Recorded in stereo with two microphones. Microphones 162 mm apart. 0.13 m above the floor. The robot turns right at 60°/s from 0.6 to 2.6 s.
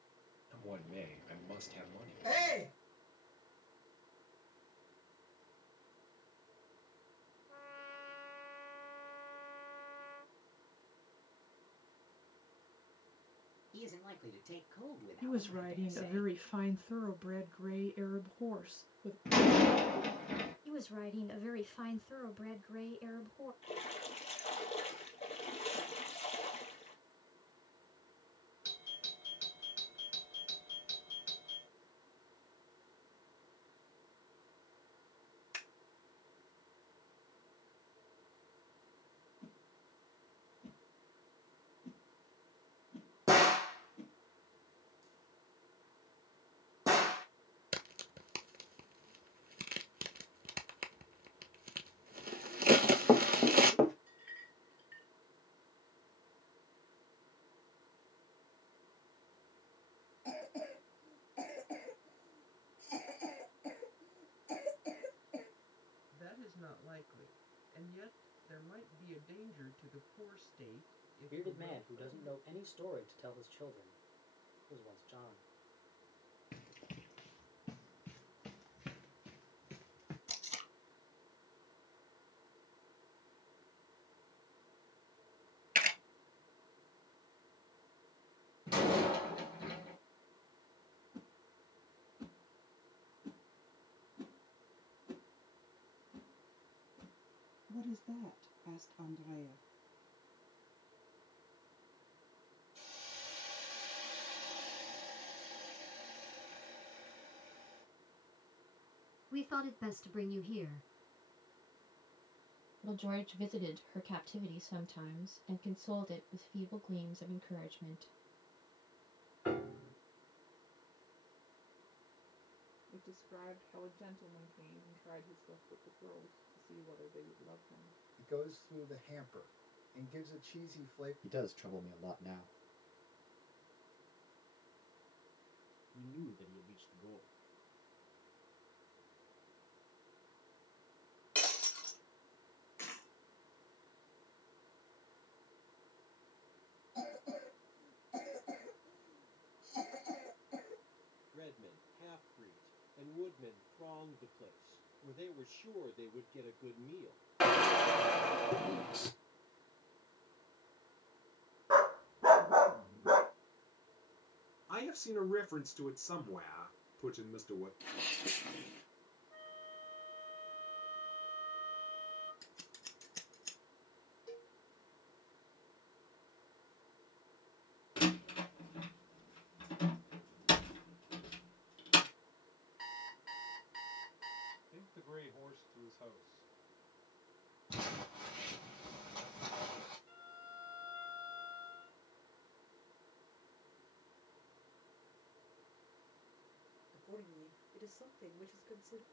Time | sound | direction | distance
0.5 | a man speaking | 140° right | 3.5 m
2.2 | a shout | 35° right (ahead or behind) | 2 m
7.5 | a trumpet | 20° right (ahead or behind) | 3 m
13.7 | a man speaking | 20° left (ahead or behind) | 2 m
15.2 | a woman speaking | 10° right (ahead or behind) | 1.2 m
19.2 | a door slam | 5° left (ahead or behind) | 1.9 m
20.6 | a woman speaking | centre (ahead or behind) | 1.1 m
23.6 | a splash | 40° left (ahead or behind) | 0.9 m
28.6 | a doorbell | 15° right (ahead or behind) | 2 m
35.5 | scissors | 15° right (ahead or behind) | 4.5 m
39.4 | a whoosh | 40° left (ahead or behind) | 1.0 m
43.3 | a gunshot | 20° right (ahead or behind) | 1.2 m
47.7 | a crack | 70° right (ahead or behind) | 0.6 m
52.7 | running footsteps | 15° left (ahead or behind) | 1.2 m
54.1 | a clink | 10° right (ahead or behind) | 0.9 m
60.2 | a cough | 10° left (ahead or behind) | 2 m
66.1 | a woman speaking | 5° left (ahead or behind) | 1.5 m
71.3 | a man speaking | 15° right (ahead or behind) | 3 m
76.5 | running footsteps | 70° left (ahead or behind) | 0.9 m
80.3 | tape being pulled | 40° right (ahead or behind) | 0.9 m
85.8 | a camera shutter | 60° right (ahead or behind) | 0.7 m
88.7 | a door slam | 25° right (ahead or behind) | 2.5 m
91.1 | a whoosh | 25° right (ahead or behind) | 0.9 m
97.7 | a woman speaking | 25° right (ahead or behind) | 3 m
102.8 | a hiss | 40° right (ahead or behind) | 4 m
109.3 | a woman speaking | 5° right (ahead or behind) | 1.4 m
112.8 | a woman speaking | 30° right (ahead or behind) | 2.5 m
119.5 | a piano | 10° right (ahead or behind) | 3 m
122.9 | a woman speaking | 15° right (ahead or behind) | 3 m
128.2 | a man speaking | 10° right (ahead or behind) | 4.5 m
131.2 | a man speaking | 25° right (ahead or behind) | 2.5 m
135.9 | a man speaking | 35° left (ahead or behind) | 1.4 m
141.3 | breaking glass | 10° left (ahead or behind) | 2 m
142.8 | a dropped coin | 15° left (ahead or behind) | 1.2 m
146.9 | a cough | 30° right (ahead or behind) | 4 m
151.3 | a man speaking | 20° right (ahead or behind) | 3.5 m
157.4 | a drill | centre (ahead or behind) | 1.7 m
161.7 | a dog barking | 30° right (ahead or behind) | 0.6 m
164.7 | a man speaking | 20° left (ahead or behind) | 1.8 m
167.8 | a sneeze | 10° left (ahead or behind) | 2 m
169.3 | a flute | 15° left (ahead or behind) | 1.3 m
172.4 | scissors | 20° left (ahead or behind) | 1.2 m
174.3 | a cowbell | 25° left (ahead or behind) | 2.5 m
178.0 | a door slam | 30° left (ahead or behind) | 1.4 m
182.8 | an alarm clock | 5° right (ahead or behind) | 1.6 m
184.7 | a man speaking | 15° right (ahead or behind) | 4.5 m
187.7 | crumpling | 35° right (ahead or behind) | 3 m
190.1 | a violin | 30° right (ahead or behind) | 1.2 m
196.9 | a woman speaking | 5° left (ahead or behind) | 3 m